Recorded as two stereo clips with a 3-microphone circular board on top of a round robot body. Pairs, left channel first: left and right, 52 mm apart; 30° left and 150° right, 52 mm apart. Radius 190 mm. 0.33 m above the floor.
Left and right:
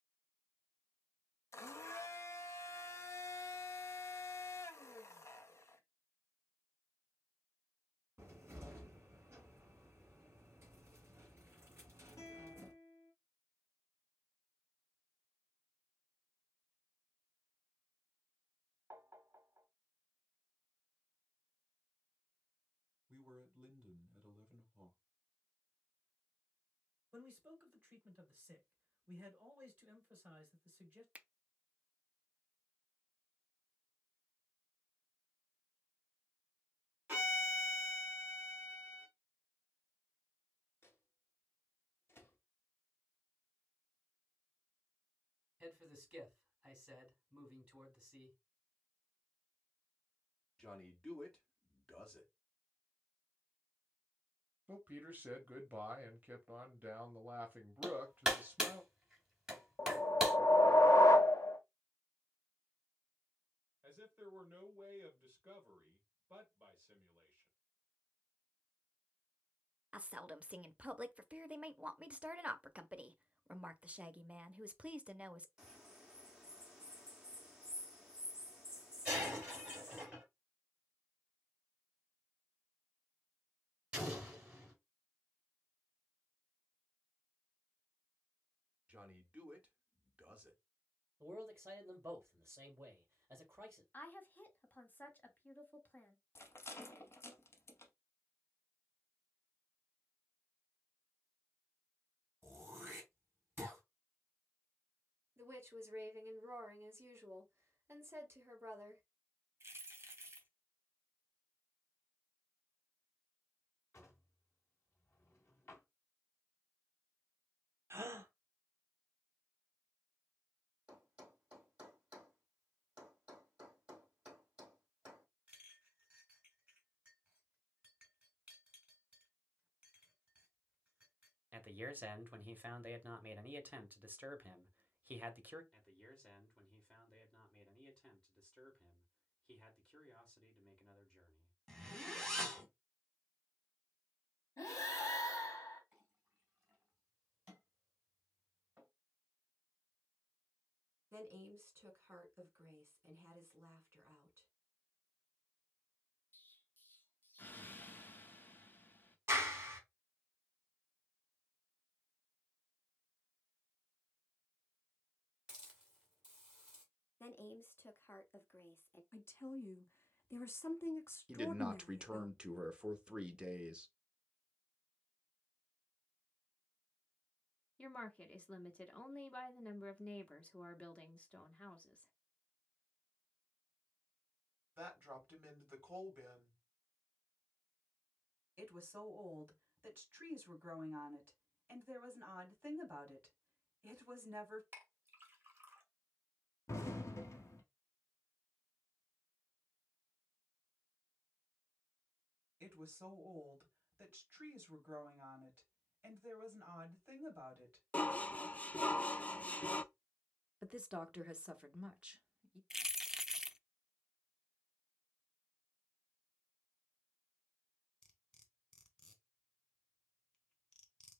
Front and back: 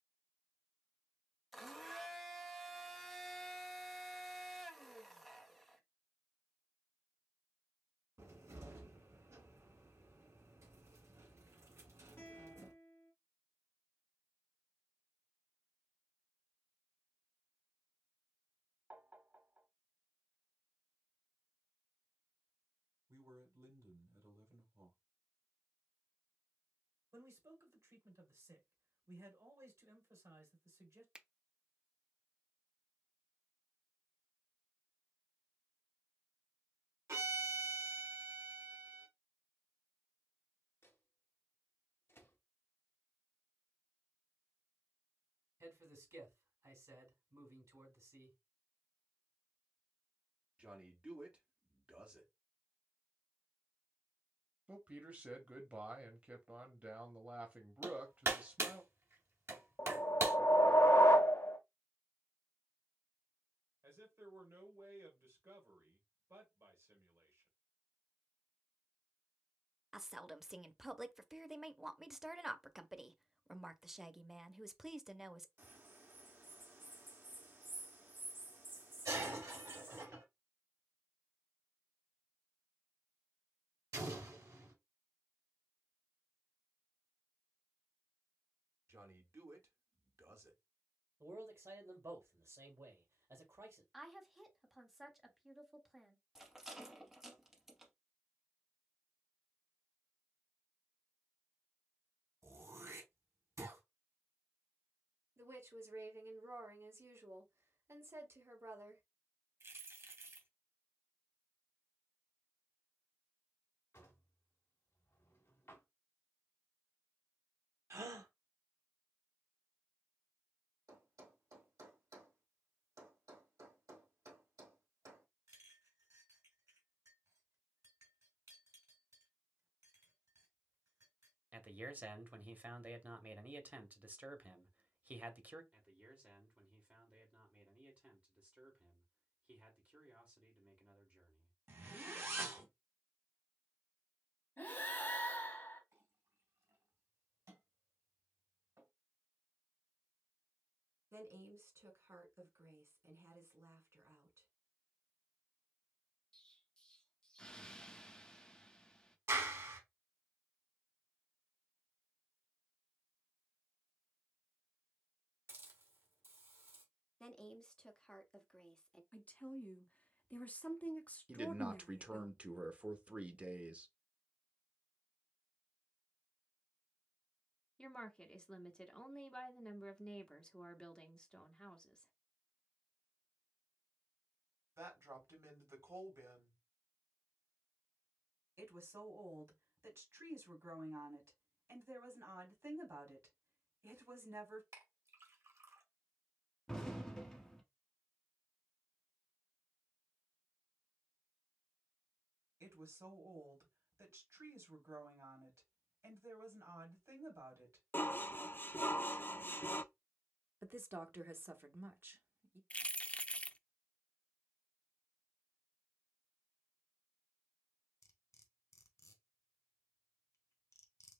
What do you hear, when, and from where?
1.5 s a blender: 120° left, 0.6 m
8.2 s a cupboard door: 130° right, 2.5 m
12.2 s a guitar: 75° left, 1.1 m
18.9 s tapping: 105° right, 1.0 m
23.1 s a man speaking: 155° right, 2.5 m
27.1 s a man speaking: 150° right, 2.5 m
31.1 s a finger snap: 100° right, 0.7 m
37.1 s a violin: 150° right, 2.5 m
40.8 s a microwave: 60° left, 1.2 m
45.6 s a man speaking: 155° right, 3 m
50.6 s a man speaking: 170° left, 1.5 m
54.7 s a man speaking: 115° right, 1.3 m
57.8 s hammering: 170° right, 2 m
59.8 s a whoosh: 65° left, 0.6 m
63.8 s a man speaking: 150° right, 2.5 m
69.9 s a woman speaking: 75° right, 0.8 m
75.6 s a bird: 165° right, 1.6 m
79.0 s breaking glass: 150° right, 3 m
83.9 s an explosion: 160° right, 2 m
88.9 s a man speaking: 155° right, 1.4 m
91.2 s a man speaking: 125° right, 3 m
93.9 s a woman speaking: 125° left, 1.6 m
96.3 s a rattle: 125° left, 0.7 m
102.4 s throat clearing: 140° right, 3 m
105.4 s a woman speaking: 130° right, 3 m
109.6 s keys jangling: 130° right, 1.6 m
113.9 s a drawer: 65° left, 1.7 m
117.9 s a gasp: 130° right, 0.6 m
120.9 s a thud: 155° right, 2.5 m
125.5 s a clink: 155° right, 3 m
131.5 s a man speaking: 120° right, 1.2 m
135.7 s a man speaking: 170° left, 1.7 m
141.7 s a zipper: 170° left, 1.5 m
144.6 s breathing: 80° left, 1.8 m
145.9 s a clink: 150° right, 3 m
151.1 s a woman speaking: 130° right, 2.5 m
156.3 s an explosion: 95° left, 0.9 m
159.3 s a clap: 130° right, 2 m
165.5 s a hiss: 160° right, 2.5 m
167.2 s a woman speaking: 100° left, 1.1 m
169.1 s a woman speaking: 85° left, 1.1 m
171.3 s a man speaking: 140° right, 1.0 m
177.8 s a woman speaking: 75° left, 1.0 m
184.8 s a man speaking: 145° right, 3 m
188.6 s a woman speaking: 135° right, 2.5 m
194.7 s a clink: 140° right, 1.8 m
196.7 s an explosion: 110° left, 0.8 m
202.6 s a woman speaking: 140° right, 2.5 m
207.9 s dishes clattering: 45° left, 0.6 m
210.6 s a woman speaking: 155° right, 1.1 m
212.7 s keys jangling: 15° right, 0.5 m
218.0 s cutlery clinking: 15° left, 1.1 m